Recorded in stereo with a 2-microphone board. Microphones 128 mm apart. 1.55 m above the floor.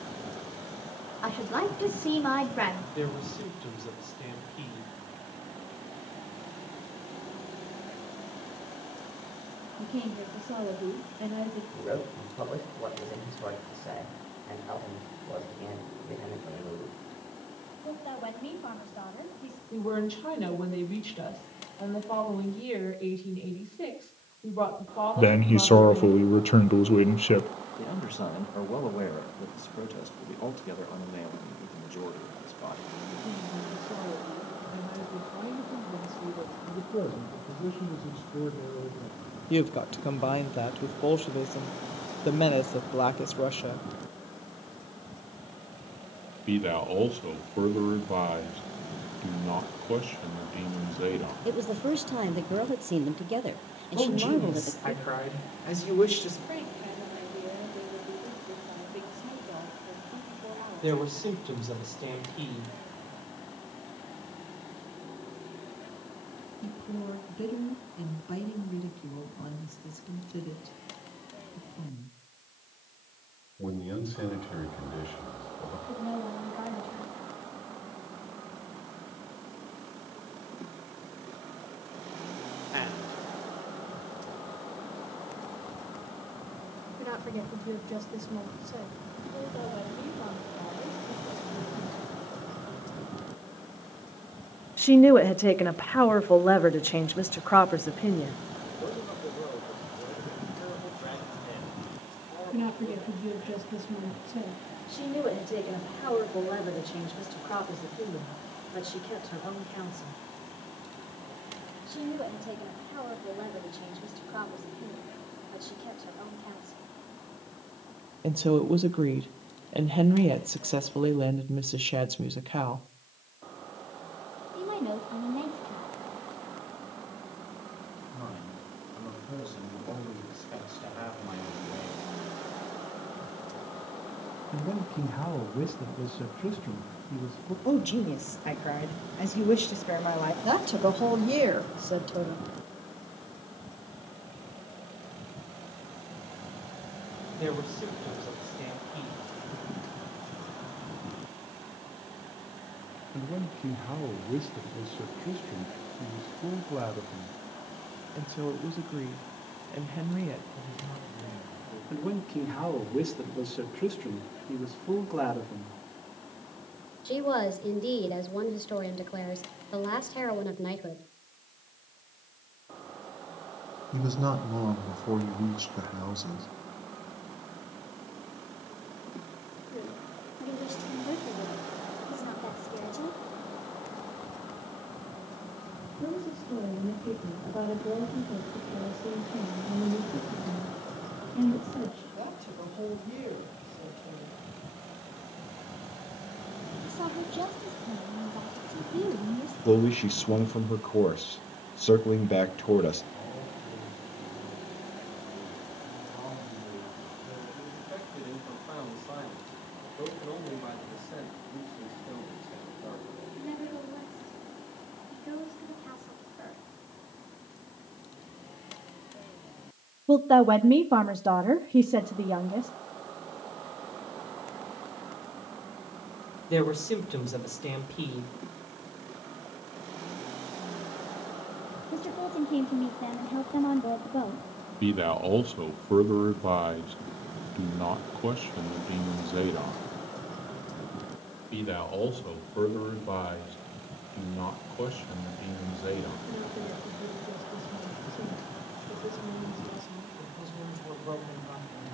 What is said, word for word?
I should like to see my grand... There were symptoms of a stampede. The king of the Solitude, and I think... He wrote and published what was in his heart to say, and Elton was again independently moved. Wilt thou wed me, farmer's daughter? We were in China when they reached us, and the following year, eighteen eighty-six, we brought the father... Then he sorrowfully returned to his waiting ship. The undersigned are well aware that this protest will be altogether unavailing with the majority of this body. The present, the position is extraordinarily bad. You've got to combine that with Bolshevism, the menace of Blackest Russia. Be thou also further advised, do not question the demon Zadok. It was the first time the girl had seen them together, and oh, she marveled at the... I cried, as you wish to... Frank had an idea they would be visited by a big snake dog for twenty-four hours. There were symptoms of a stampede. He poured bitter and biting ridicule on his discomfited opponent. When the unsanitary conditions of a... Could no one regarded her. And? Do not forget what you have just this moment said. Wilt thou wed me, farmer's daughter? He said to me. She knew it had taken a powerful lever to change Mister Cropper's opinion. The bosom of the world was embroidered with a terrible dragon's tail. Do not forget what you have just this moment said. She knew it had taken a powerful lever to change Mister Cropper's opinion, but she kept her own counsel. She knew it had taken a powerful lever to change Mister Cropper's opinion, but she kept her own counsel. And so it was agreed, and Henriette successfully landed Missus Shadsmu's a cow. See my note on a nice cow. Mind, I'm a person who always expects to have my own way. And when King Howell wist that it was Sir Tristram, he was full... Oh, genius, I cried, as you wish to spare my life. That took a whole year, said Toto. There were symptoms of a stampede. And when King Howell wist that it was Sir Tristram, he was full glad of him. And so it was agreed, and Henriette... It is not a woman. And when King Howell wist that it was Sir Tristram, he was full glad of him. She was, indeed, as one historian declares, the last heroine of knighthood. It was not long before he reached the houses. True, but he wished to convert the world. Was not that spiritual? There was a story in the paper about a girl who hoped the kerosene can on the new cookie jar, and it said she... That took a whole year, said Toto. I saw her just as plainly as I could see you when you... Slowly she swung from her course, circling back toward us. All things she had composed, and long made with till he was affected in profound silence, broken only by the descent of loosened stones down a dark hall. Nevertheless, he goes to the castle first. Wilt thou wed me, farmer's daughter? He said to the youngest. There were symptoms of a stampede. Mister Fulton came to meet them and help them on board the boat. Be thou also further advised, do not question the demon Zadok. Be thou also further advised, do not question the demon Zadok. Do not forget what you have just this moment said. But this morning's lesson... The prisoners were broken up in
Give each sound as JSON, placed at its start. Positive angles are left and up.
{"t": 1.2, "sound": "a woman speaking", "side_deg": 15, "distance_m": 3.5}
{"t": 2.9, "sound": "a man speaking", "side_deg": 50, "distance_m": 5.0}
{"t": 9.8, "sound": "a woman speaking", "side_deg": -85, "distance_m": 1.5}
{"t": 11.7, "sound": "a man speaking", "side_deg": 10, "distance_m": 6.5}
{"t": 17.8, "sound": "a woman speaking", "side_deg": 65, "distance_m": 4.0}
{"t": 19.7, "sound": "a woman speaking", "side_deg": 45, "distance_m": 5.5}
{"t": 25.2, "sound": "a man speaking", "side_deg": 60, "distance_m": 0.5}
{"t": 27.8, "sound": "a man speaking", "side_deg": 80, "distance_m": 1.7}
{"t": 33.1, "sound": "a woman speaking", "side_deg": -30, "distance_m": 2.5}
{"t": 36.7, "sound": "a man speaking", "side_deg": 55, "distance_m": 1.9}
{"t": 39.5, "sound": "a woman speaking", "side_deg": 55, "distance_m": 0.5}
{"t": 46.5, "sound": "a man speaking", "side_deg": -85, "distance_m": 1.0}
{"t": 51.5, "sound": "a woman speaking", "side_deg": -55, "distance_m": 0.8}
{"t": 54.0, "sound": "a man speaking", "side_deg": 70, "distance_m": 4.5}
{"t": 56.5, "sound": "a woman speaking", "side_deg": -75, "distance_m": 3.0}
{"t": 60.8, "sound": "a man speaking", "side_deg": -35, "distance_m": 5.5}
{"t": 66.6, "sound": "a woman speaking", "side_deg": 55, "distance_m": 3.5}
{"t": 73.6, "sound": "a man speaking", "side_deg": 50, "distance_m": 7.0}
{"t": 75.9, "sound": "a woman speaking", "side_deg": -10, "distance_m": 10.0}
{"t": 82.7, "sound": "a man speaking", "side_deg": -30, "distance_m": 1.0}
{"t": 87.0, "sound": "a woman speaking", "side_deg": -25, "distance_m": 1.6}
{"t": 89.3, "sound": "a woman speaking", "side_deg": 45, "distance_m": 7.0}
{"t": 94.8, "sound": "a woman speaking", "side_deg": 20, "distance_m": 0.8}
{"t": 98.5, "sound": "a man speaking", "side_deg": 50, "distance_m": 4.0}
{"t": 102.5, "sound": "a woman speaking", "side_deg": -85, "distance_m": 2.5}
{"t": 104.9, "sound": "a woman speaking", "side_deg": 45, "distance_m": 5.0}
{"t": 111.9, "sound": "a woman speaking", "side_deg": -35, "distance_m": 3.5}
{"t": 118.2, "sound": "a woman speaking", "side_deg": -50, "distance_m": 0.9}
{"t": 124.5, "sound": "a woman speaking", "side_deg": -55, "distance_m": 2.5}
{"t": 128.1, "sound": "a woman speaking", "side_deg": -10, "distance_m": 6.0}
{"t": 134.5, "sound": "a man speaking", "side_deg": 20, "distance_m": 1.3}
{"t": 137.7, "sound": "a man speaking", "side_deg": 75, "distance_m": 1.8}
{"t": 140.4, "sound": "a woman speaking", "side_deg": -50, "distance_m": 1.5}
{"t": 147.4, "sound": "a man speaking", "side_deg": -10, "distance_m": 7.0}
{"t": 153.1, "sound": "a man speaking", "side_deg": -10, "distance_m": 1.1}
{"t": 158.2, "sound": "a woman speaking", "side_deg": -15, "distance_m": 1.2}
{"t": 160.6, "sound": "a man speaking", "side_deg": 50, "distance_m": 5.5}
{"t": 161.9, "sound": "a man speaking", "side_deg": 5, "distance_m": 2.5}
{"t": 167.1, "sound": "a woman speaking", "side_deg": 40, "distance_m": 1.5}
{"t": 173.9, "sound": "a man speaking", "side_deg": -35, "distance_m": 1.3}
{"t": 179.7, "sound": "a woman speaking", "side_deg": 85, "distance_m": 4.5}
{"t": 186.0, "sound": "a woman speaking", "side_deg": 0, "distance_m": 5.0}
{"t": 192.1, "sound": "a woman speaking", "side_deg": -80, "distance_m": 4.0}
{"t": 196.8, "sound": "a woman speaking", "side_deg": -45, "distance_m": 1.7}
{"t": 199.7, "sound": "a man speaking", "side_deg": 60, "distance_m": 0.8}
{"t": 203.1, "sound": "a man speaking", "side_deg": 10, "distance_m": 7.5}
{"t": 207.5, "sound": "a man speaking", "side_deg": 10, "distance_m": 8.0}
{"t": 213.4, "sound": "a woman speaking", "side_deg": -5, "distance_m": 4.5}
{"t": 220.1, "sound": "a woman speaking", "side_deg": -40, "distance_m": 0.7}
{"t": 226.5, "sound": "a man speaking", "side_deg": 60, "distance_m": 2.0}
{"t": 231.9, "sound": "a woman speaking", "side_deg": 60, "distance_m": 0.7}
{"t": 234.8, "sound": "a man speaking", "side_deg": -55, "distance_m": 0.6}
{"t": 241.5, "sound": "a man speaking", "side_deg": 60, "distance_m": 2.5}
{"t": 246.3, "sound": "a woman speaking", "side_deg": -80, "distance_m": 5.5}
{"t": 250.2, "sound": "a man speaking", "side_deg": -35, "distance_m": 6.0}